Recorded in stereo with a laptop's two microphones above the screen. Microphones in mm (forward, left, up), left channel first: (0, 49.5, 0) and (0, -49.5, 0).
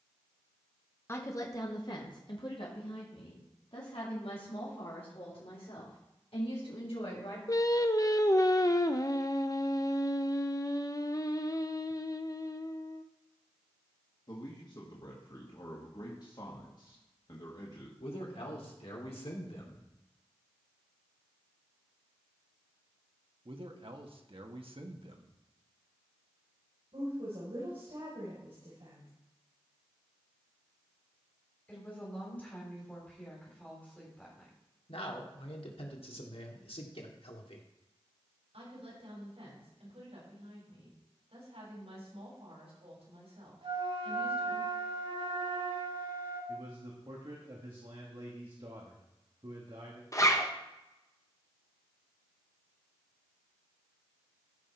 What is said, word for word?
I could let down the fence and put it up behind me, thus having my small forest all to myself, and used to enjoy riding The leaves of the breadfruit are of great size, and their edges Whither else dare we send them? Whither else dare we send them? Booth was a little staggered at this defense. It was a long time before Pierre could fall asleep that night. Now, my independence as a man is again elevated. I could let down the fence and put it up behind me, thus having my small forest all to myself, and used to... It was the portrait of his landlady's daughter, who had died of...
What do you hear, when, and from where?
1.1 s a woman speaking: 25° left (ahead or behind), 1.0 m; by 7.4 s 80° left, 5 m
7.5 s singing: 35° left (ahead or behind), 0.5 m
14.3 s a man speaking: 45° left (ahead or behind), 1.9 m
18.0 s a man speaking: 80° left, 3 m
23.4 s a man speaking: 65° right (ahead or behind), 1.4 m
26.9 s a woman speaking: 70° right (ahead or behind), 4 m
31.7 s a woman speaking: 15° left (ahead or behind), 3.5 m
34.9 s a man speaking: 70° left (ahead or behind), 1.9 m
38.5 s a woman speaking: 85° right, 6 m
43.6 s a flute: 70° right (ahead or behind), 6 m
46.5 s a man speaking: 55° right (ahead or behind), 1.3 m
50.1 s a zipper: 35° left (ahead or behind), 0.8 m